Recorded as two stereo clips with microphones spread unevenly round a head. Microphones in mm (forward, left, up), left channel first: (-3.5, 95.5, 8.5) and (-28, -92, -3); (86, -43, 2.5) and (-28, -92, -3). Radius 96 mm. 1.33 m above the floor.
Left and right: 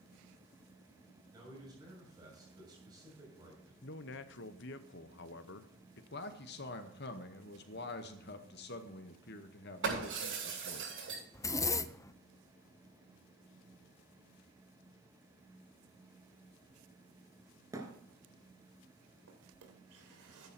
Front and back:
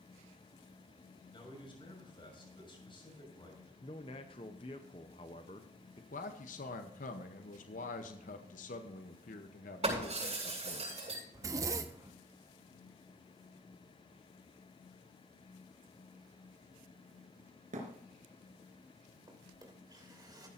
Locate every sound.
1.3 s a man speaking: 25° right, 6 m
3.8 s a man speaking: 75° left, 0.8 m
6.1 s a man speaking: 45° left, 0.9 m
9.8 s breaking glass: 120° right, 7 m
11.3 s a zipper: 155° left, 0.5 m
17.7 s a thud: 170° right, 2.5 m
19.3 s a drawer: 100° right, 3 m